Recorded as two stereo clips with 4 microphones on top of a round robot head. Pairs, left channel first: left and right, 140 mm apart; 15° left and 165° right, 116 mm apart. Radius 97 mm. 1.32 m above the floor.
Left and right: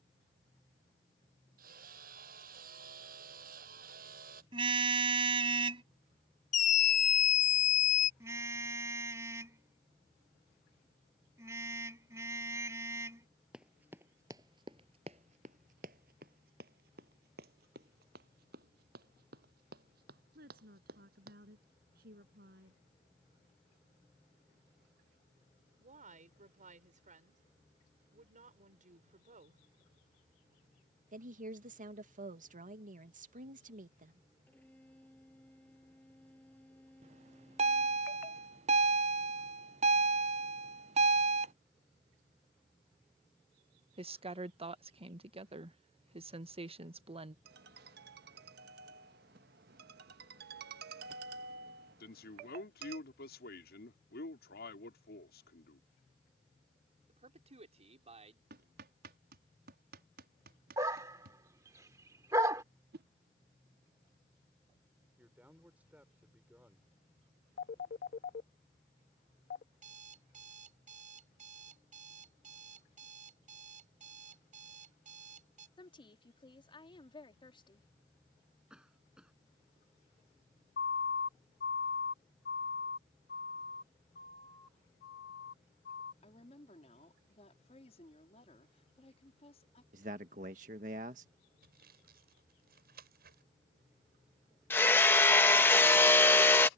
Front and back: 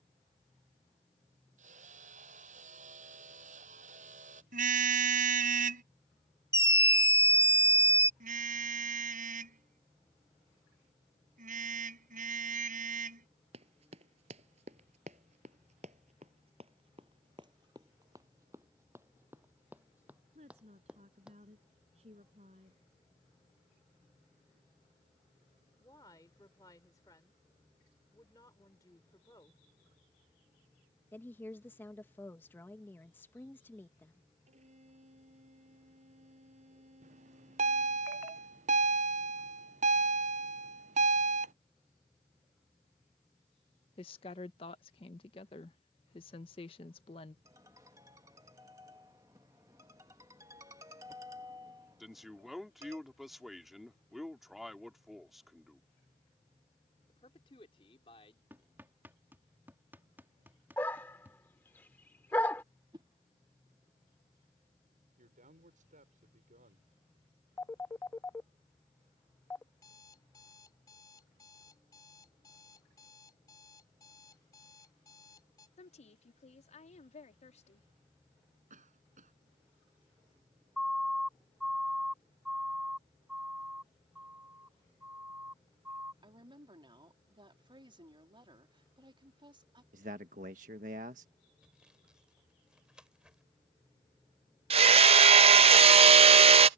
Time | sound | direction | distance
1.6 | hammering | 130° right | ?
4.5 | a car horn | 155° right | ?
6.5 | a scream | 125° left | ?
8.2 | a car horn | 165° right | ?
13.5 | running footsteps | 175° right | ?
20.4 | a woman speaking | 120° right | ?
25.8 | a woman speaking | 60° right | ?
31.1 | a woman speaking | 65° right | ?
34.5 | a violin | 170° left | ?
37.0 | a bell | 140° right | ?
44.0 | a woman speaking | 40° right | ?
47.5 | a ringtone | 95° right | ?
52.0 | a man speaking | 105° left | ?
57.1 | a man speaking | 45° right | ?
58.5 | hammering | 90° right | ?
60.8 | a dog barking | 50° right | ?
62.9 | a whoosh | 105° right | ?
65.2 | a man speaking | 170° right | ?
67.6 | a phone ringing | 80° left | ?
69.7 | an alarm clock | 55° right | ?
75.8 | a woman speaking | 35° left | ?
78.7 | a cough | 175° right | ?
80.8 | a siren | 100° left | ?
86.2 | a woman speaking | 145° left | ?
89.9 | a man speaking | 135° right | ?
91.6 | sawing | 80° right | ?
94.7 | hammering | 170° left | ?